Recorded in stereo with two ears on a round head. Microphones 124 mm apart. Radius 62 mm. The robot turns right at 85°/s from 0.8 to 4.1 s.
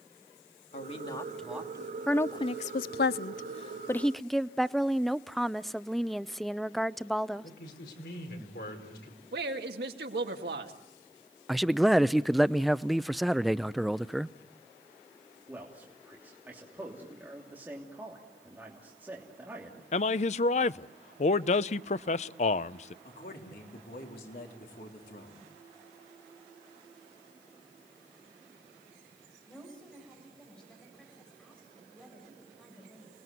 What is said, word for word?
Are we not taught? Colonel Quinix was pleasant, but he could give Beverly no promise of leniency in regard to Baldos. What does this mean? Inquired Mister Where is Mister Wilberfloss? I should be glad if you could let me have leave for Saturday, Doctor Oldaker. Well, Sir Priest, I suppose we are of the same calling, and I must say that I am. Am I his rival, or does he profess arms? That... Accordingly, the boy was led before the throne. No sooner had he finished than the princess asked him whether he would find a way.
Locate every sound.
0.7 s a man speaking: 125° left, 2 m; by 1.9 s 140° right, 2 m
2.1 s a woman speaking: 5° left, 0.5 m; by 7.5 s straight behind, 0.5 m
7.4 s a man speaking: 80° left, 5 m
9.3 s a woman speaking: 80° right, 2.5 m
11.5 s a man speaking: centre (ahead or behind), 0.5 m
15.5 s a man speaking: 15° right (ahead or behind), 3 m
19.9 s a man speaking: 50° left (ahead or behind), 0.5 m
23.1 s a man speaking: 70° left (ahead or behind), 4 m
29.5 s a woman speaking: 5° left (ahead or behind), 6.5 m